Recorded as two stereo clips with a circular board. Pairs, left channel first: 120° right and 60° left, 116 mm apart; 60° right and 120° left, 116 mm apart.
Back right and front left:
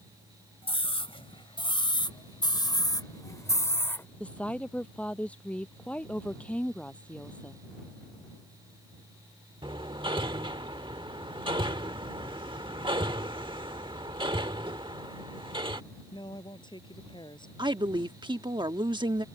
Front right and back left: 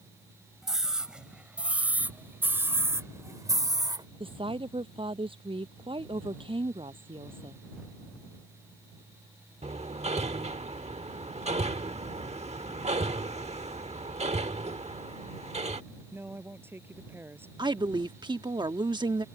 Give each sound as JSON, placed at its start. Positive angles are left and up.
{"t": 0.6, "sound": "a scream", "azimuth_deg": -155}
{"t": 4.2, "sound": "a woman speaking", "azimuth_deg": 160}
{"t": 9.6, "sound": "hammering", "azimuth_deg": 105}
{"t": 16.1, "sound": "a woman speaking", "azimuth_deg": -170}
{"t": 17.6, "sound": "a woman speaking", "azimuth_deg": 90}